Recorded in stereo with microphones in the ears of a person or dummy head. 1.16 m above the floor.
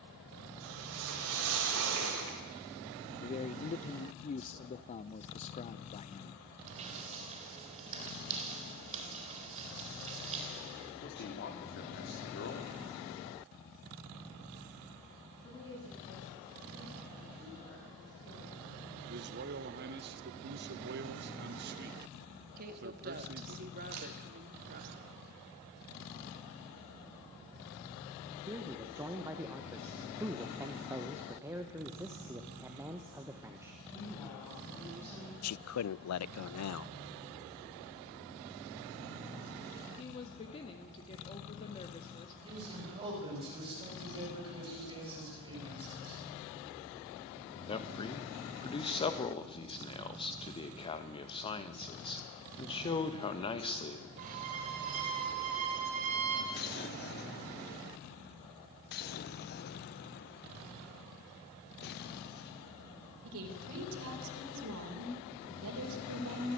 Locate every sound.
0.6 s a whoosh: 85° right, 3.5 m
3.2 s a man speaking: 40° left (ahead or behind), 0.6 m
6.7 s dripping: 40° right (ahead or behind), 4 m
11.0 s a man speaking: 60° left (ahead or behind), 3.5 m
15.4 s a woman speaking: 30° left (ahead or behind), 8.5 m
19.1 s a man speaking: 45° right (ahead or behind), 0.8 m
22.6 s a woman speaking: 55° right (ahead or behind), 2.5 m
23.9 s a camera shutter: 70° right (ahead or behind), 3 m
28.5 s a man speaking: 5° right (ahead or behind), 1.1 m
33.9 s a woman speaking: 20° left (ahead or behind), 9 m
35.4 s a man speaking: 75° left (ahead or behind), 0.5 m
40.0 s a woman speaking: 25° left (ahead or behind), 1.8 m
42.4 s a man speaking: 20° right (ahead or behind), 5.5 m
47.7 s a man speaking: 30° left (ahead or behind), 1.7 m
54.2 s a violin: 30° right (ahead or behind), 1.2 m
56.5 s an explosion: 45° left (ahead or behind), 0.7 m
63.2 s a woman speaking: 85° right, 4 m